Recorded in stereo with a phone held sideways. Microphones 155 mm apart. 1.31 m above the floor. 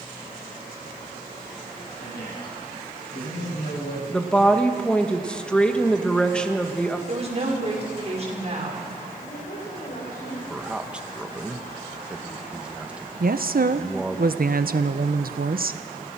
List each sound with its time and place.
2.0 s a man speaking: 80° left, 7.5 m
4.1 s a woman speaking: 5° left (ahead or behind), 1.5 m
7.1 s a woman speaking: 45° right (ahead or behind), 5 m
9.2 s a woman speaking: 70° left (ahead or behind), 4.5 m
10.5 s a man speaking: 5° right (ahead or behind), 1.4 m
13.2 s a woman speaking: 70° right (ahead or behind), 0.9 m